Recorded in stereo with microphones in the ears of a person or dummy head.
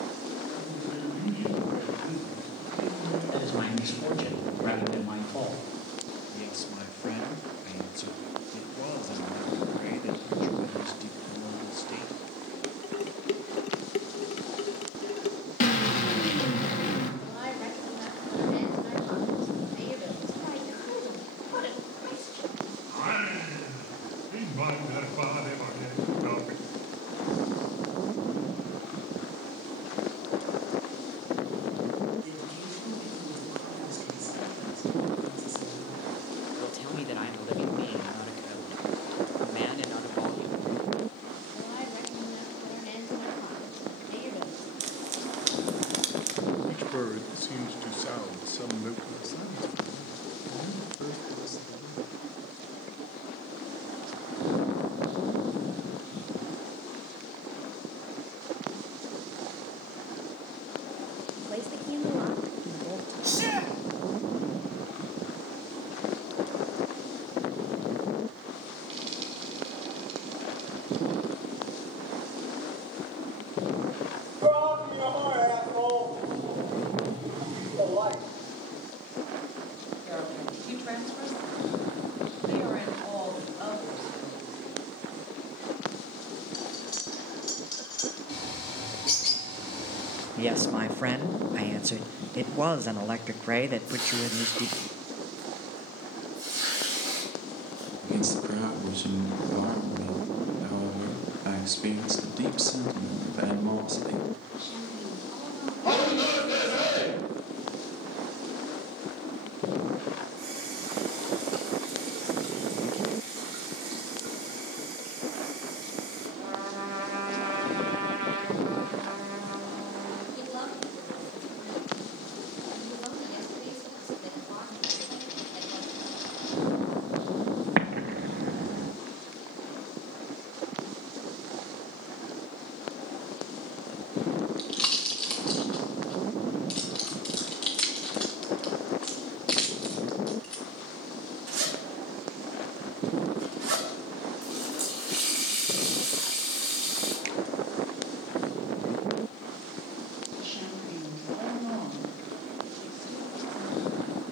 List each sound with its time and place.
0.6 s a man speaking: 65° right (ahead or behind), 3.5 m
3.3 s a man speaking: 20° left (ahead or behind), 3 m
6.3 s a man speaking: 50° left (ahead or behind), 1.1 m
12.6 s dishes clattering: 45° left (ahead or behind), 0.6 m
15.6 s a drill: 45° left (ahead or behind), 1.6 m
17.2 s a woman speaking: 5° right (ahead or behind), 4.5 m
20.4 s a woman speaking: 55° left (ahead or behind), 2 m
22.9 s singing: 60° right (ahead or behind), 1.2 m
32.2 s a woman speaking: 80° right, 4 m
36.6 s a man speaking: 30° left (ahead or behind), 0.8 m
41.5 s a woman speaking: 40° left (ahead or behind), 1.4 m
44.8 s frying: 35° right (ahead or behind), 0.6 m
46.7 s a man speaking: 10° left (ahead or behind), 0.9 m
49.1 s a man speaking: 70° left (ahead or behind), 1.3 m
61.4 s a woman speaking: 10° right (ahead or behind), 0.9 m
63.2 s a shout: 15° right (ahead or behind), 1.0 m
68.9 s frying: 35° right (ahead or behind), 1.7 m
74.4 s a shout: 25° right (ahead or behind), 0.7 m
80.0 s a woman speaking: 5° right (ahead or behind), 5 m
86.5 s cutlery clinking: 25° left (ahead or behind), 1.1 m
88.3 s a bird: 30° left (ahead or behind), 6 m
90.4 s a man speaking: 15° right (ahead or behind), 0.6 m
93.8 s tearing paper: 20° right (ahead or behind), 4.5 m
98.0 s a man speaking: 60° right (ahead or behind), 1.7 m
104.5 s a woman speaking: 10° right (ahead or behind), 2.5 m
105.8 s a shout: 20° left (ahead or behind), 2.5 m
110.4 s a running tap: 55° right (ahead or behind), 3 m
116.4 s a trumpet: 25° right (ahead or behind), 2.0 m
120.3 s a woman speaking: 35° left (ahead or behind), 5.5 m
124.8 s a dropped coin: 50° left (ahead or behind), 2.5 m
127.8 s an explosion: 50° right (ahead or behind), 0.6 m
134.6 s a pop: 5° left (ahead or behind), 1.5 m
141.5 s a zipper: 75° right (ahead or behind), 3 m
144.4 s a running tap: centre (ahead or behind), 3.5 m
147.2 s a finger snap: 65° right (ahead or behind), 0.5 m
150.4 s a woman speaking: 25° right (ahead or behind), 2.5 m